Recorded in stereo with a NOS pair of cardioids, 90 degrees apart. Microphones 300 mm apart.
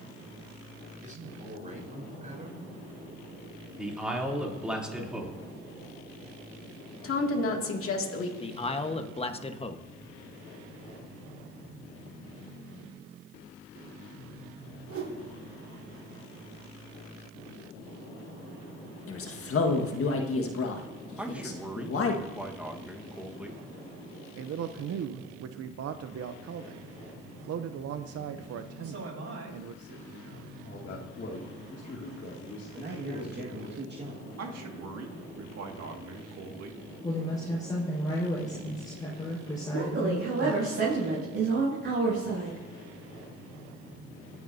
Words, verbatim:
Isn't it more rainbow pattern? The Isle of Blasted Hope. Tom did not suggest that we... The Isle of Blasted Hope. There is a flow of new ideas abroad. I should worry. Why? Why not, coldly? A little canoe, which we bought of the alcalde, floated alongside for a ten. So am I. And was... Hold up. Well, Mister Hookah, can I hear the gentleman too chill? I should worry. Replied Ogden coldly. Well, we must have something right away, Missus Pepper. Luckily, however, sentiment is on our side.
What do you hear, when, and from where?
1.0 s a man speaking: 25° right, 4.5 m
3.8 s a man speaking: 5° right, 3 m
7.0 s a woman speaking: 50° left, 2.5 m
8.4 s a man speaking: 20° left, 1.2 m
14.9 s a whoosh: 55° right, 6.5 m
19.1 s a man speaking: 50° left, 1.6 m
21.2 s a man speaking: 5° right, 1.3 m
24.4 s a man speaking: 55° right, 0.7 m
28.8 s a man speaking: 55° right, 7.5 m
30.6 s a man speaking: 40° left, 2.5 m
32.7 s a man speaking: 35° right, 1.8 m
34.4 s a man speaking: 65° right, 2.0 m
37.0 s a woman speaking: 15° left, 4.5 m
39.7 s a woman speaking: 40° right, 6.5 m